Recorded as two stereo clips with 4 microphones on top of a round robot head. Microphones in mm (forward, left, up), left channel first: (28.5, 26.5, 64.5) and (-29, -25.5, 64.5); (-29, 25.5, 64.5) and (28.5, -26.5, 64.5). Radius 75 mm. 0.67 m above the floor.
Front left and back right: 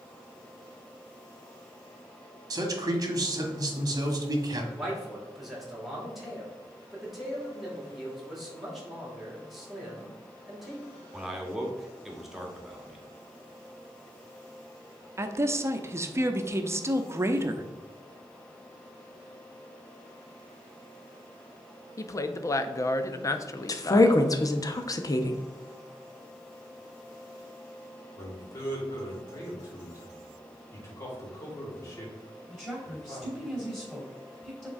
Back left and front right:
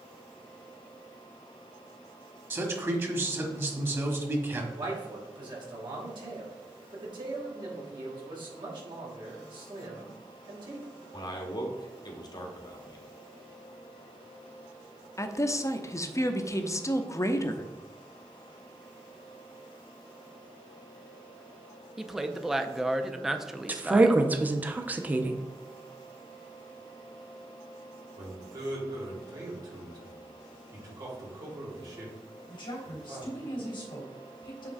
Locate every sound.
2.5 s a man speaking: 100° right, 1.5 m
4.8 s a man speaking: 50° right, 3 m
11.1 s a man speaking: 140° left, 1.5 m
15.2 s a woman speaking: 175° left, 0.7 m
22.0 s a woman speaking: 40° left, 0.6 m
23.7 s a woman speaking: 20° left, 0.7 m
28.1 s a man speaking: 10° right, 3 m
32.5 s a woman speaking: 125° left, 3 m